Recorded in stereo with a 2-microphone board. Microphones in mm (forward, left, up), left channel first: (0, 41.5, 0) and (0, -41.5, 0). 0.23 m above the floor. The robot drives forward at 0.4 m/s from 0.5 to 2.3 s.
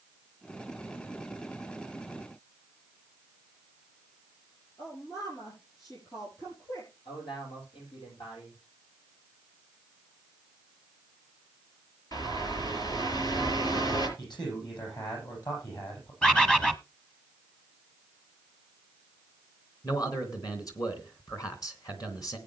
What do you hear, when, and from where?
4.8 s a woman speaking: 40° left (ahead or behind), 5.5 m
7.0 s a man speaking: 80° left, 9.5 m
12.1 s a bird: 50° left (ahead or behind), 5.5 m
14.2 s a man speaking: 60° left (ahead or behind), 9.5 m
16.2 s a bird: 10° left (ahead or behind), 0.8 m
19.8 s a man speaking: 50° left (ahead or behind), 2.5 m